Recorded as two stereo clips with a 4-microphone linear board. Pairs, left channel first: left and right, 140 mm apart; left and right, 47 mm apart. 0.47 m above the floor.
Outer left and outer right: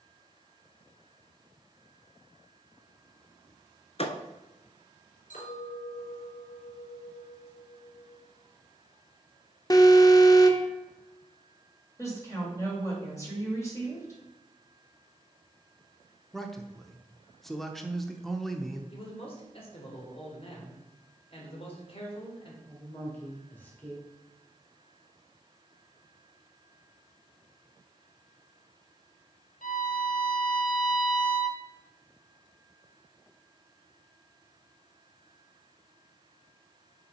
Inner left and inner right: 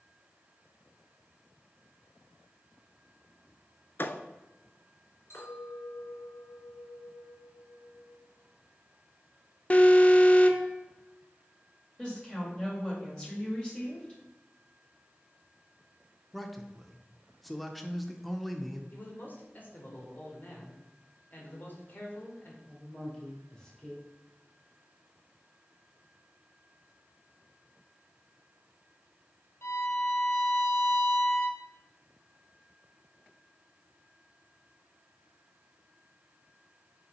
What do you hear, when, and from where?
4.0 s a thud: 50° left (ahead or behind), 0.6 m
5.3 s a clink: 80° left, 3 m
9.7 s an alarm: 30° left (ahead or behind), 0.6 m
12.0 s a woman speaking: 20° left (ahead or behind), 1.8 m
16.3 s a man speaking: centre (ahead or behind), 0.7 m
18.9 s a man speaking: 45° left (ahead or behind), 1.8 m
22.7 s a woman speaking: 15° left (ahead or behind), 1.9 m
29.6 s a violin: 85° left, 0.7 m